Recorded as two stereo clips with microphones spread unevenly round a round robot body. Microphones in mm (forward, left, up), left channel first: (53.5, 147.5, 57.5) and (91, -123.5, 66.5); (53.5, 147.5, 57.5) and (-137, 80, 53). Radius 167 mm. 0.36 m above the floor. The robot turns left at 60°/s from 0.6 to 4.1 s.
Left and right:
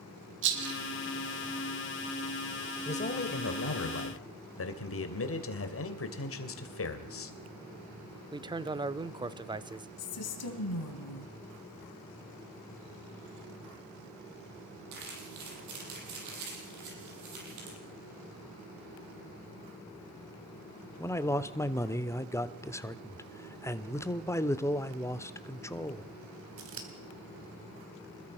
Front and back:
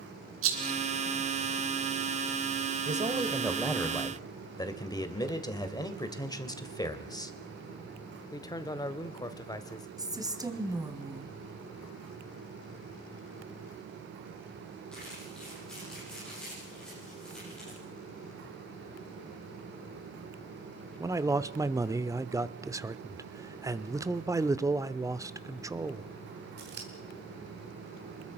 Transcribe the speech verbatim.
It is only in the latter light that it can be admitted to have any pretensions to fairness. We turned on our Runecorp devices. System normal. When I lost my money, I got disheartened, and little by little I lost control.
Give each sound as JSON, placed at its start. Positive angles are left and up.
{"t": 0.4, "sound": "a rattle", "azimuth_deg": -135, "distance_m": 2.0}
{"t": 2.9, "sound": "a man speaking", "azimuth_deg": 165, "distance_m": 2.5}
{"t": 8.3, "sound": "a man speaking", "azimuth_deg": -25, "distance_m": 0.8}
{"t": 10.0, "sound": "a woman speaking", "azimuth_deg": 130, "distance_m": 3.5}
{"t": 14.9, "sound": "crumpling", "azimuth_deg": -70, "distance_m": 7.5}
{"t": 21.0, "sound": "a man speaking", "azimuth_deg": 155, "distance_m": 0.8}
{"t": 26.6, "sound": "scissors", "azimuth_deg": -120, "distance_m": 3.0}